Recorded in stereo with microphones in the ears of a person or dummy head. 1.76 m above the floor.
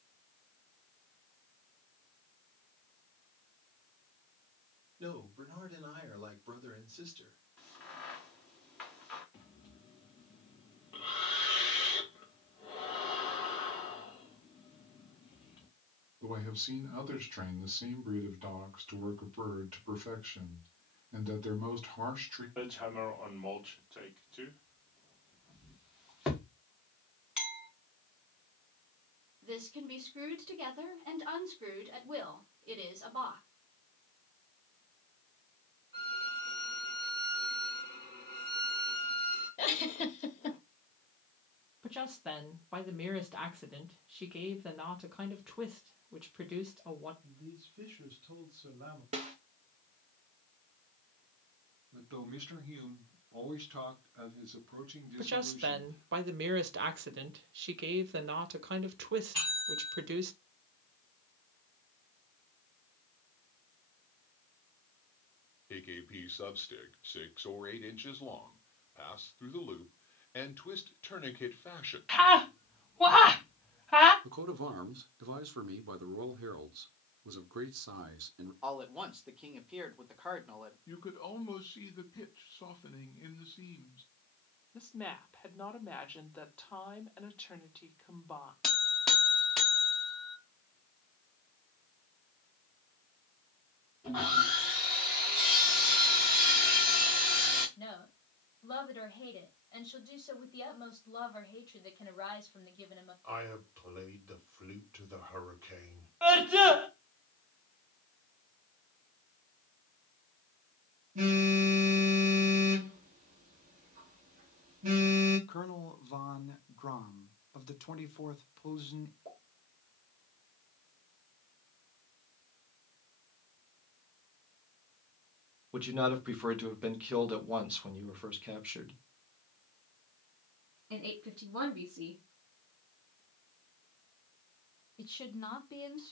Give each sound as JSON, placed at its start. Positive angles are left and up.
{"t": 5.0, "sound": "a man speaking", "side_deg": -25, "distance_m": 1.8}
{"t": 7.6, "sound": "a crack", "side_deg": 5, "distance_m": 1.3}
{"t": 9.3, "sound": "breathing", "side_deg": 25, "distance_m": 1.5}
{"t": 16.2, "sound": "a man speaking", "side_deg": -35, "distance_m": 1.5}
{"t": 22.6, "sound": "hammering", "side_deg": 0, "distance_m": 1.3}
{"t": 27.4, "sound": "a clink", "side_deg": -5, "distance_m": 2.0}
{"t": 29.4, "sound": "a woman speaking", "side_deg": -30, "distance_m": 1.6}
{"t": 35.9, "sound": "a violin", "side_deg": -10, "distance_m": 1.5}
{"t": 39.6, "sound": "a giggle", "side_deg": 35, "distance_m": 0.9}
{"t": 41.8, "sound": "a woman speaking", "side_deg": 0, "distance_m": 0.7}
{"t": 47.2, "sound": "a man speaking", "side_deg": -50, "distance_m": 1.8}
{"t": 49.1, "sound": "a snare drum", "side_deg": -35, "distance_m": 0.6}
{"t": 51.9, "sound": "a man speaking", "side_deg": -65, "distance_m": 1.6}
{"t": 55.2, "sound": "a woman speaking", "side_deg": -60, "distance_m": 0.6}
{"t": 59.3, "sound": "a bell", "side_deg": -25, "distance_m": 1.7}
{"t": 65.7, "sound": "a man speaking", "side_deg": 10, "distance_m": 1.0}
{"t": 72.1, "sound": "a scream", "side_deg": 5, "distance_m": 1.0}
{"t": 74.2, "sound": "a man speaking", "side_deg": -80, "distance_m": 0.6}
{"t": 78.6, "sound": "a man speaking", "side_deg": -5, "distance_m": 0.7}
{"t": 80.9, "sound": "a man speaking", "side_deg": 25, "distance_m": 0.8}
{"t": 84.7, "sound": "a woman speaking", "side_deg": 5, "distance_m": 0.7}
{"t": 88.6, "sound": "a buzzer", "side_deg": 0, "distance_m": 0.8}
{"t": 94.0, "sound": "sawing", "side_deg": 0, "distance_m": 1.7}
{"t": 97.8, "sound": "a woman speaking", "side_deg": 25, "distance_m": 1.4}
{"t": 103.2, "sound": "a man speaking", "side_deg": -10, "distance_m": 1.9}
{"t": 106.2, "sound": "a scream", "side_deg": 0, "distance_m": 0.7}
{"t": 111.2, "sound": "a phone buzzing", "side_deg": -35, "distance_m": 0.8}
{"t": 115.5, "sound": "a man speaking", "side_deg": 55, "distance_m": 0.8}
{"t": 119.2, "sound": "a pop", "side_deg": -35, "distance_m": 1.7}
{"t": 125.7, "sound": "a man speaking", "side_deg": -5, "distance_m": 0.8}
{"t": 130.9, "sound": "a woman speaking", "side_deg": -65, "distance_m": 1.6}
{"t": 135.0, "sound": "a woman speaking", "side_deg": 25, "distance_m": 0.6}